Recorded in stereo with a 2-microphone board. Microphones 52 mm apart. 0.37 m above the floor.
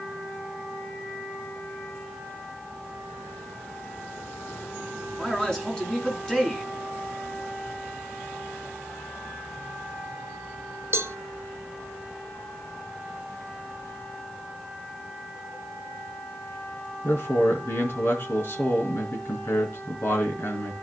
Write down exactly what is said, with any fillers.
Fire Eyes haunted me for days. Therefore, the intellectual soul may be compared to the body animated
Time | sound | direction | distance
5.2 | a man speaking | 10° left (ahead or behind) | 4.5 m
10.9 | a cowbell | 55° right (ahead or behind) | 1.5 m
17.0 | a man speaking | 45° left (ahead or behind) | 4.5 m